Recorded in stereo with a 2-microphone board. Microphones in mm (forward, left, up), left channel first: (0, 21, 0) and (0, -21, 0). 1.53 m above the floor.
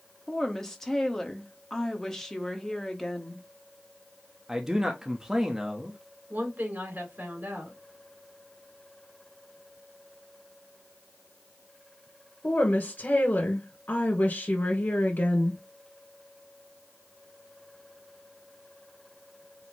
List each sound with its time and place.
0.3 s a woman speaking: 10° left (ahead or behind), 0.9 m
4.5 s a man speaking: 10° right (ahead or behind), 0.8 m
6.3 s a woman speaking: 45° right (ahead or behind), 2.5 m
12.4 s a woman speaking: 50° left (ahead or behind), 1.4 m